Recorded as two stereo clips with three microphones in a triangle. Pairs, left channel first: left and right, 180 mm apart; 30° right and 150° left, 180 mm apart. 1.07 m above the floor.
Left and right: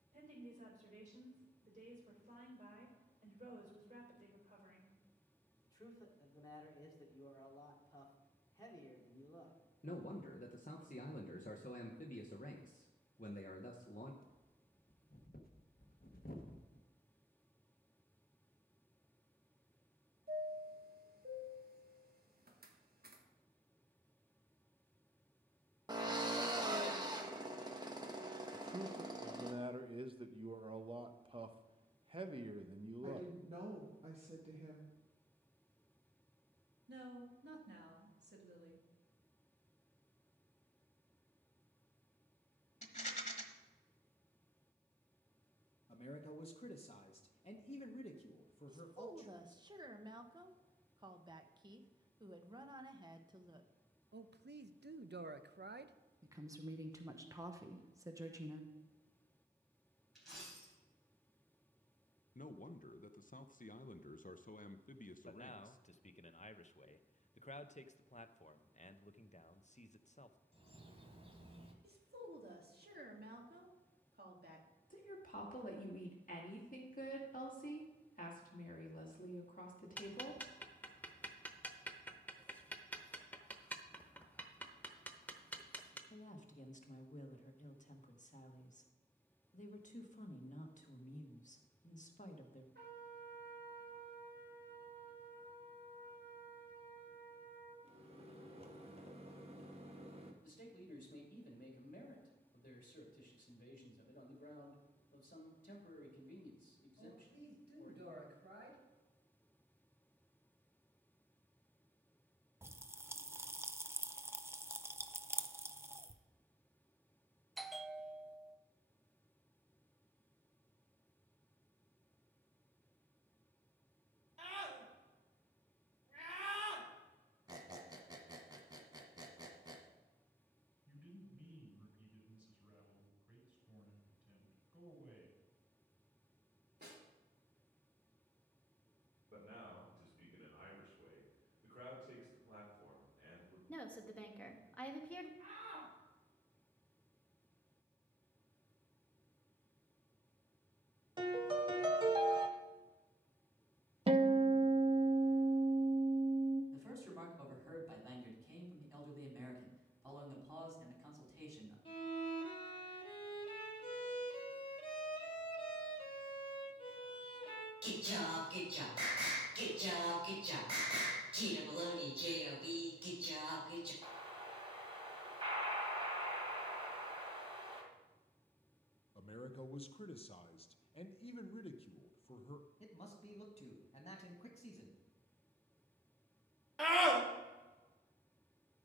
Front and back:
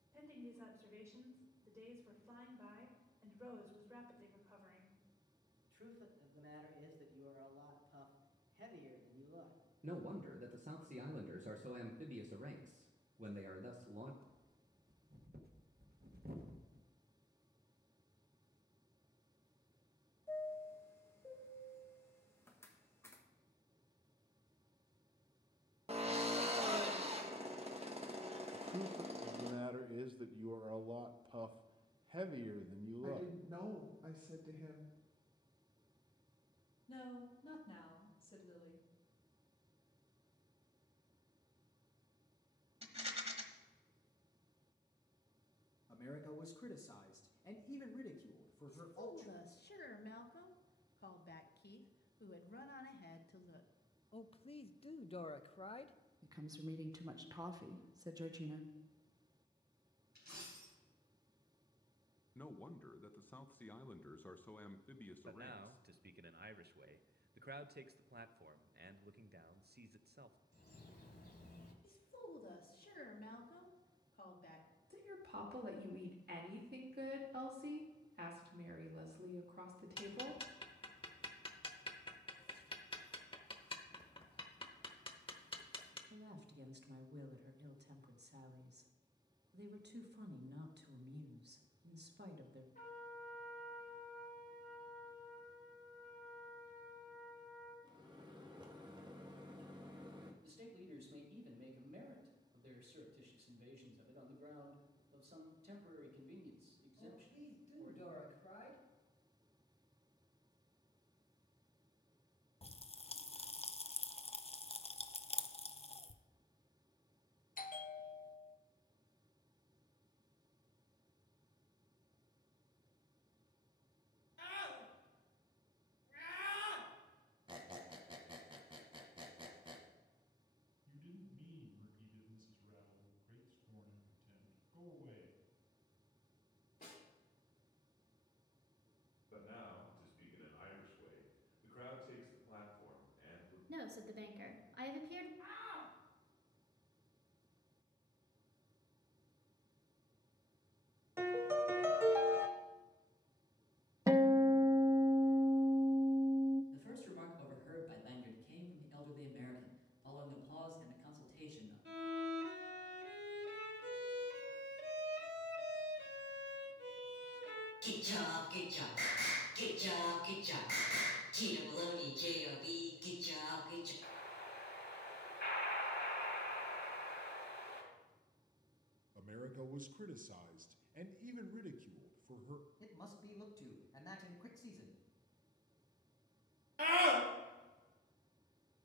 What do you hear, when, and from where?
0.1 s a woman speaking: 135° right, 3 m
5.6 s a man speaking: 160° left, 2 m
9.8 s a man speaking: 120° left, 0.8 m
14.2 s breathing: 125° left, 1.0 m
20.3 s a chime: 105° right, 1.4 m
25.9 s a drill: 155° right, 1.1 m
28.5 s a man speaking: 145° right, 0.7 m
33.0 s a woman speaking: 145° right, 1.2 m
36.9 s a woman speaking: 90° right, 2.5 m
42.8 s a rattle: 115° left, 1.1 m
45.9 s a man speaking: 40° left, 0.9 m
48.7 s a woman speaking: 25° right, 1.0 m
54.1 s a man speaking: 90° right, 0.6 m
56.2 s a woman speaking: 150° right, 0.9 m
60.1 s a dropped coin: straight behind, 3 m
62.4 s a man speaking: 50° left, 0.5 m
65.3 s a man speaking: 135° left, 0.5 m
70.5 s a bird: 40° right, 1.5 m
71.8 s a woman speaking: 65° right, 2.0 m
74.9 s a woman speaking: 130° left, 1.9 m
80.0 s ticking: 15° left, 0.9 m
86.1 s a woman speaking: 135° left, 1.3 m
92.8 s a trumpet: 65° right, 5.5 m
97.8 s a microwave: 145° right, 1.3 m
100.4 s a man speaking: 125° left, 2.5 m
107.0 s a man speaking: 75° right, 5 m
112.6 s a pop: 25° right, 0.5 m
117.6 s a bell: straight ahead, 0.6 m
124.4 s a scream: 40° right, 4 m
127.5 s a squeak: 150° right, 1.6 m
130.9 s a man speaking: 175° right, 5 m
136.8 s a snare drum: 65° right, 4 m
139.3 s a man speaking: 50° right, 3.5 m
143.7 s a woman speaking: 170° left, 1.4 m
145.4 s a shout: 140° right, 2.5 m
151.2 s a piano: 140° right, 1.0 m
154.1 s a guitar: 140° right, 0.6 m
156.7 s a man speaking: 15° right, 3.5 m
161.8 s a violin: 150° left, 1.2 m
167.8 s singing: 30° right, 5 m
174.0 s an explosion: 30° right, 2 m
179.2 s a man speaking: 135° left, 0.7 m
182.8 s a man speaking: 35° left, 1.5 m
186.8 s a scream: straight behind, 3 m